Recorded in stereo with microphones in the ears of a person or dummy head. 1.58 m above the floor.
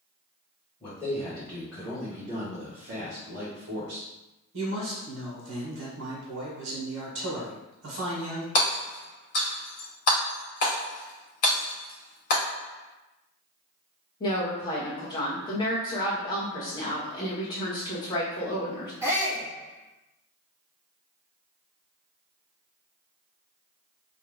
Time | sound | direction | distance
0.8 | a man speaking | 25° left (ahead or behind) | 1.2 m
4.5 | a man speaking | 65° right (ahead or behind) | 1.2 m
8.6 | hammering | 50° left (ahead or behind) | 1.4 m
14.2 | a woman speaking | 25° left (ahead or behind) | 0.6 m
19.0 | a shout | 15° right (ahead or behind) | 0.8 m